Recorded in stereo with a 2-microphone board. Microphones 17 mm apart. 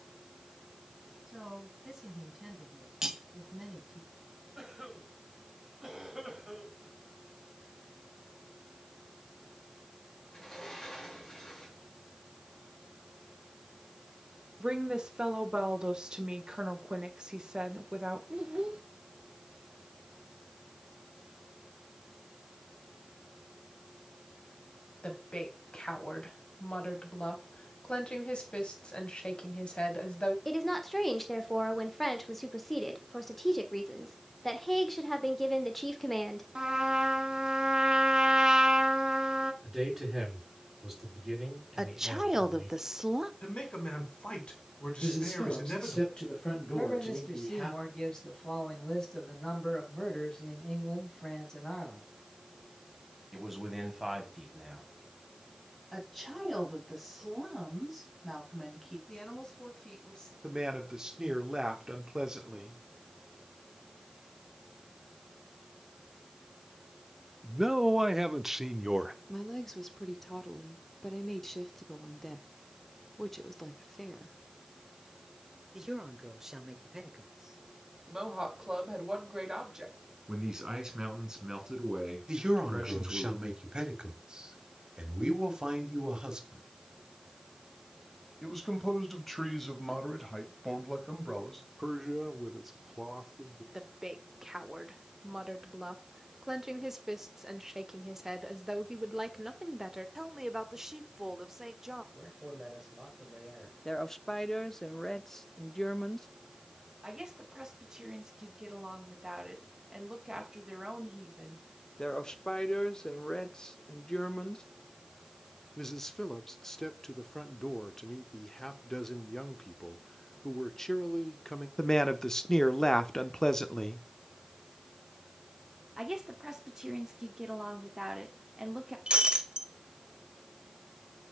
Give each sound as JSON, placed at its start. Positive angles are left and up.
{"t": 1.3, "sound": "a woman speaking", "side_deg": -25, "distance_m": 5.5}
{"t": 3.0, "sound": "cutlery clinking", "side_deg": -25, "distance_m": 1.6}
{"t": 4.6, "sound": "a cough", "side_deg": -20, "distance_m": 6.5}
{"t": 10.3, "sound": "a sliding door", "side_deg": 35, "distance_m": 4.5}
{"t": 14.6, "sound": "a woman speaking", "side_deg": -50, "distance_m": 1.6}
{"t": 18.3, "sound": "a child speaking", "side_deg": -60, "distance_m": 0.7}
{"t": 25.0, "sound": "a woman speaking", "side_deg": 70, "distance_m": 3.0}
{"t": 30.4, "sound": "a woman speaking", "side_deg": 10, "distance_m": 1.7}
{"t": 36.5, "sound": "a trumpet", "side_deg": -40, "distance_m": 1.6}
{"t": 39.6, "sound": "a man speaking", "side_deg": -10, "distance_m": 6.0}
{"t": 41.8, "sound": "a woman speaking", "side_deg": -25, "distance_m": 1.0}
{"t": 43.4, "sound": "a man speaking", "side_deg": 75, "distance_m": 4.0}
{"t": 45.0, "sound": "a man speaking", "side_deg": 50, "distance_m": 3.5}
{"t": 46.7, "sound": "a man speaking", "side_deg": 35, "distance_m": 4.0}
{"t": 53.3, "sound": "a man speaking", "side_deg": -10, "distance_m": 3.5}
{"t": 55.9, "sound": "a woman speaking", "side_deg": 5, "distance_m": 4.5}
{"t": 59.1, "sound": "a woman speaking", "side_deg": 40, "distance_m": 4.5}
{"t": 60.4, "sound": "a man speaking", "side_deg": -30, "distance_m": 1.4}
{"t": 67.4, "sound": "a man speaking", "side_deg": -20, "distance_m": 0.8}
{"t": 69.3, "sound": "a woman speaking", "side_deg": 15, "distance_m": 1.0}
{"t": 75.7, "sound": "a man speaking", "side_deg": -25, "distance_m": 1.7}
{"t": 78.1, "sound": "a woman speaking", "side_deg": -25, "distance_m": 3.5}
{"t": 80.3, "sound": "a man speaking", "side_deg": -35, "distance_m": 4.0}
{"t": 82.3, "sound": "a man speaking", "side_deg": -50, "distance_m": 2.5}
{"t": 88.4, "sound": "a man speaking", "side_deg": 10, "distance_m": 3.0}
{"t": 91.8, "sound": "a man speaking", "side_deg": -10, "distance_m": 1.2}
{"t": 93.7, "sound": "a woman speaking", "side_deg": -20, "distance_m": 1.2}
{"t": 100.2, "sound": "a woman speaking", "side_deg": -25, "distance_m": 1.3}
{"t": 102.1, "sound": "a man speaking", "side_deg": -20, "distance_m": 6.0}
{"t": 103.8, "sound": "a woman speaking", "side_deg": 20, "distance_m": 0.7}
{"t": 107.0, "sound": "a woman speaking", "side_deg": -30, "distance_m": 3.0}
{"t": 112.0, "sound": "a woman speaking", "side_deg": 40, "distance_m": 1.2}
{"t": 115.8, "sound": "a man speaking", "side_deg": 20, "distance_m": 0.9}
{"t": 121.8, "sound": "a man speaking", "side_deg": 30, "distance_m": 0.8}
{"t": 126.0, "sound": "a woman speaking", "side_deg": -25, "distance_m": 1.4}
{"t": 129.1, "sound": "breaking glass", "side_deg": -70, "distance_m": 1.5}